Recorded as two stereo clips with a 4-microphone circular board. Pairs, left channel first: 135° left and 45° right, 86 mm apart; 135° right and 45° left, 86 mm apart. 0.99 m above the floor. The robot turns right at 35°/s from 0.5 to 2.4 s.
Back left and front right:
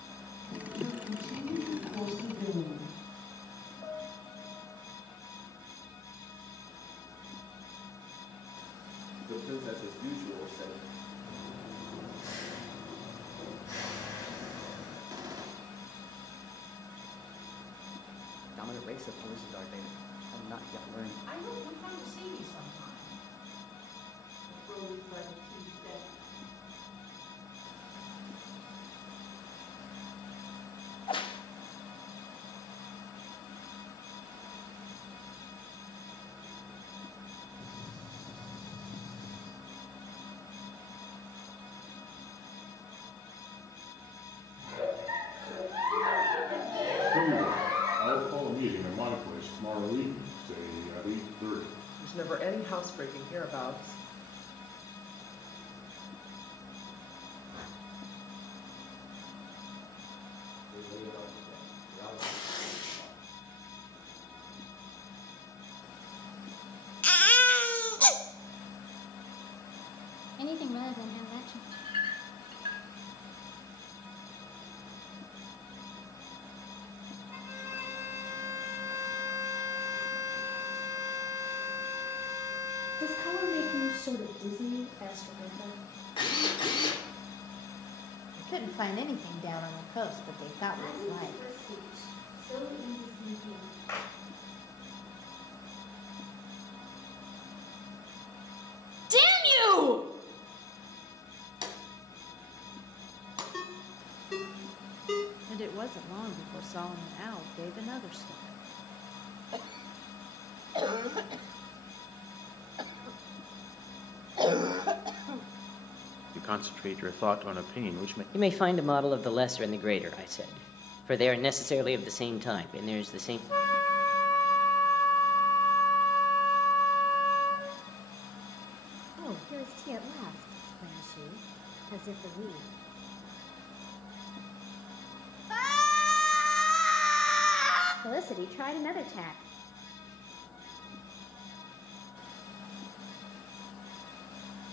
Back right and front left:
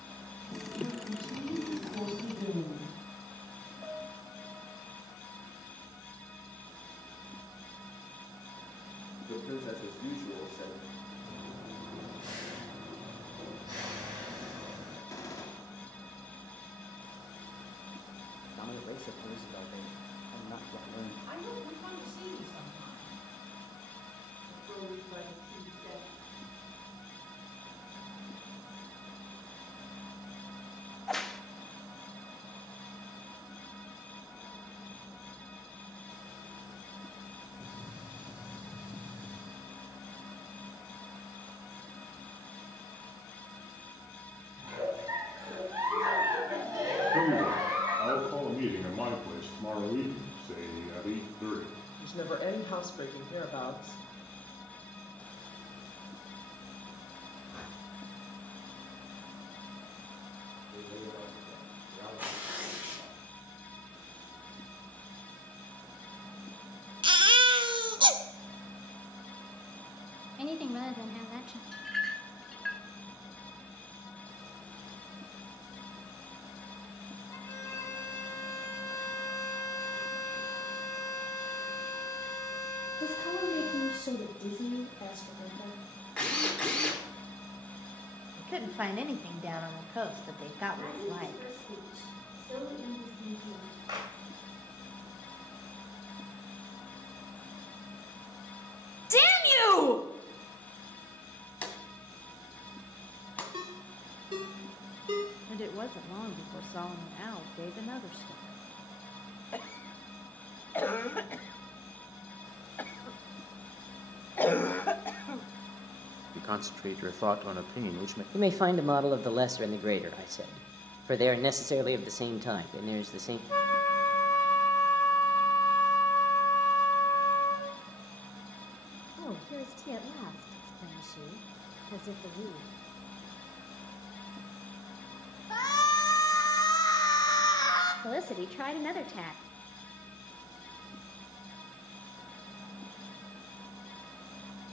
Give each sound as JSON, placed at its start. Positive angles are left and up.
{"t": 0.7, "sound": "a woman speaking", "azimuth_deg": 10, "distance_m": 5.5}
{"t": 3.8, "sound": "a piano", "azimuth_deg": 100, "distance_m": 8.5}
{"t": 9.3, "sound": "a man speaking", "azimuth_deg": -90, "distance_m": 2.5}
{"t": 11.2, "sound": "breathing", "azimuth_deg": 85, "distance_m": 6.0}
{"t": 15.1, "sound": "a gunshot", "azimuth_deg": -85, "distance_m": 1.1}
{"t": 18.6, "sound": "a man speaking", "azimuth_deg": -145, "distance_m": 1.1}
{"t": 21.3, "sound": "a woman speaking", "azimuth_deg": 45, "distance_m": 5.0}
{"t": 24.5, "sound": "a woman speaking", "azimuth_deg": 85, "distance_m": 7.0}
{"t": 30.9, "sound": "a crack", "azimuth_deg": 140, "distance_m": 0.6}
{"t": 37.6, "sound": "a gunshot", "azimuth_deg": 120, "distance_m": 8.5}
{"t": 44.6, "sound": "a giggle", "azimuth_deg": -5, "distance_m": 4.5}
{"t": 47.1, "sound": "a man speaking", "azimuth_deg": -40, "distance_m": 1.8}
{"t": 52.0, "sound": "a woman speaking", "azimuth_deg": -155, "distance_m": 1.7}
{"t": 57.5, "sound": "a whoosh", "azimuth_deg": -40, "distance_m": 3.5}
{"t": 60.7, "sound": "a man speaking", "azimuth_deg": 85, "distance_m": 7.0}
{"t": 62.2, "sound": "tearing paper", "azimuth_deg": 115, "distance_m": 4.0}
{"t": 67.0, "sound": "a baby crying", "azimuth_deg": 65, "distance_m": 0.7}
{"t": 70.4, "sound": "a woman speaking", "azimuth_deg": 125, "distance_m": 1.1}
{"t": 71.7, "sound": "a clink", "azimuth_deg": -45, "distance_m": 1.2}
{"t": 77.3, "sound": "a violin", "azimuth_deg": -95, "distance_m": 1.2}
{"t": 83.0, "sound": "a woman speaking", "azimuth_deg": -115, "distance_m": 1.7}
{"t": 86.2, "sound": "a drill", "azimuth_deg": 145, "distance_m": 3.0}
{"t": 88.4, "sound": "a woman speaking", "azimuth_deg": 115, "distance_m": 1.3}
{"t": 90.8, "sound": "a woman speaking", "azimuth_deg": 85, "distance_m": 5.5}
{"t": 93.9, "sound": "a clap", "azimuth_deg": 80, "distance_m": 3.0}
{"t": 99.1, "sound": "a shout", "azimuth_deg": -75, "distance_m": 1.0}
{"t": 101.6, "sound": "a drawer", "azimuth_deg": -65, "distance_m": 2.0}
{"t": 103.5, "sound": "a ringtone", "azimuth_deg": 45, "distance_m": 2.0}
{"t": 105.5, "sound": "a woman speaking", "azimuth_deg": -120, "distance_m": 0.6}
{"t": 109.5, "sound": "a cough", "azimuth_deg": -70, "distance_m": 0.5}
{"t": 116.3, "sound": "a man speaking", "azimuth_deg": 20, "distance_m": 0.5}
{"t": 118.3, "sound": "a man speaking", "azimuth_deg": 40, "distance_m": 0.6}
{"t": 123.5, "sound": "a flute", "azimuth_deg": 175, "distance_m": 2.0}
{"t": 129.2, "sound": "a woman speaking", "azimuth_deg": -95, "distance_m": 0.8}
{"t": 135.5, "sound": "a shout", "azimuth_deg": -145, "distance_m": 1.3}
{"t": 138.0, "sound": "a woman speaking", "azimuth_deg": 155, "distance_m": 0.6}